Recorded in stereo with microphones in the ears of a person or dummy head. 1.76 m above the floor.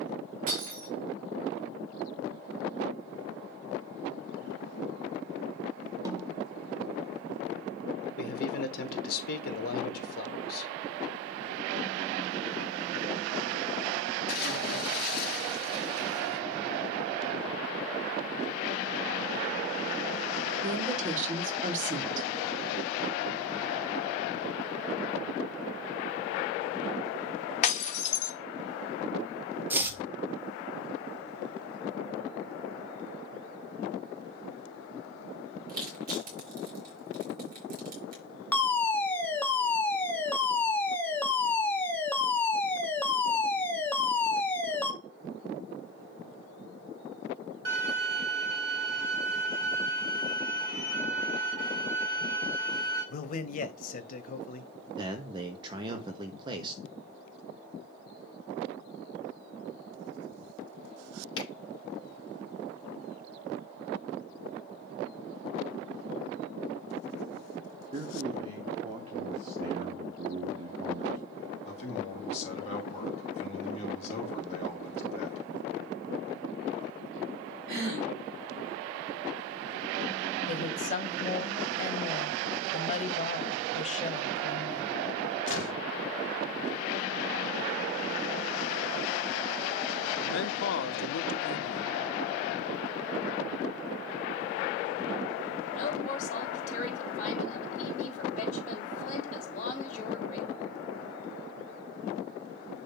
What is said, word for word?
We have even attempted to speak in the language of flowers. The invitations are sent. Win yet, said Dick hopefully. Then they triumphantly placed. Fearfully caught in the snare of the world and harmony. Nothing more was said about work, and when the meal was over, they all went to bed. It had sunk more and more. The muddy bottom was showing Then paused and looked at Andrew. No more solitary confinement of an evening for Benjamin Flint as long as you're grateful.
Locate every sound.
0.5 s breaking glass: 45° right (ahead or behind), 1.8 m
6.0 s a snare drum: 15° right (ahead or behind), 0.7 m
8.2 s a man speaking: 55° left (ahead or behind), 1.2 m
14.3 s a splash: 55° left (ahead or behind), 3 m
20.6 s a woman speaking: 45° right (ahead or behind), 1.2 m
27.6 s breaking glass: 40° left (ahead or behind), 1.6 m
29.7 s chopping: 10° right (ahead or behind), 1.1 m
35.7 s crushing: 40° right (ahead or behind), 2 m
38.5 s a fire alarm: 10° left (ahead or behind), 0.8 m
47.6 s a violin: 65° right (ahead or behind), 2 m
53.1 s a man speaking: 45° left (ahead or behind), 0.8 m
55.0 s a man speaking: 30° right (ahead or behind), 0.8 m
61.4 s a finger snap: 25° left (ahead or behind), 3 m
67.9 s a man speaking: 30° right (ahead or behind), 1.2 m
71.6 s a man speaking: 35° left (ahead or behind), 2.5 m
77.7 s a gasp: 60° right (ahead or behind), 1.7 m
80.5 s a woman speaking: 40° left (ahead or behind), 0.8 m
85.5 s a gunshot: 45° left (ahead or behind), 2 m
90.2 s a man speaking: 70° left (ahead or behind), 0.6 m
95.7 s a woman speaking: 40° left (ahead or behind), 3 m